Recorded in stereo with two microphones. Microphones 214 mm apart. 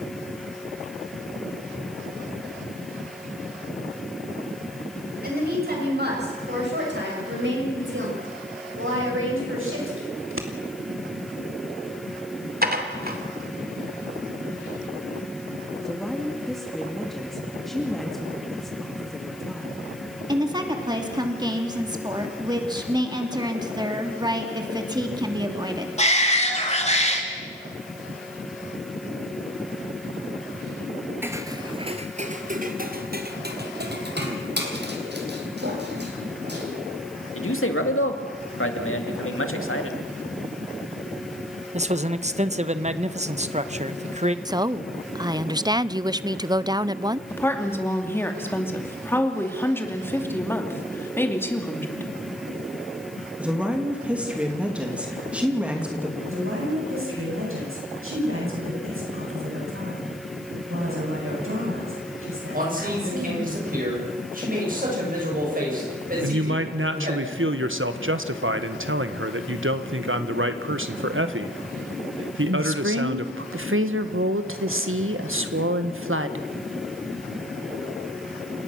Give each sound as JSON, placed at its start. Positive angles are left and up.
{"t": 5.2, "sound": "a woman speaking", "side_deg": -50, "distance_m": 8.5}
{"t": 10.2, "sound": "scissors", "side_deg": -85, "distance_m": 2.5}
{"t": 12.6, "sound": "dishes clattering", "side_deg": -50, "distance_m": 2.5}
{"t": 15.8, "sound": "a woman speaking", "side_deg": 0, "distance_m": 2.0}
{"t": 20.3, "sound": "a woman speaking", "side_deg": -20, "distance_m": 2.5}
{"t": 26.0, "sound": "a shout", "side_deg": 30, "distance_m": 3.0}
{"t": 31.2, "sound": "footsteps", "side_deg": -10, "distance_m": 1.5}
{"t": 37.4, "sound": "a man speaking", "side_deg": 85, "distance_m": 2.5}
{"t": 41.7, "sound": "a man speaking", "side_deg": -35, "distance_m": 1.0}
{"t": 44.5, "sound": "a woman speaking", "side_deg": -20, "distance_m": 0.6}
{"t": 47.3, "sound": "a woman speaking", "side_deg": 10, "distance_m": 2.5}
{"t": 53.4, "sound": "a woman speaking", "side_deg": -5, "distance_m": 2.5}
{"t": 56.3, "sound": "a woman speaking", "side_deg": -90, "distance_m": 8.5}
{"t": 62.5, "sound": "a man speaking", "side_deg": -45, "distance_m": 7.0}
{"t": 66.2, "sound": "a man speaking", "side_deg": -75, "distance_m": 1.4}
{"t": 72.5, "sound": "a woman speaking", "side_deg": -80, "distance_m": 1.4}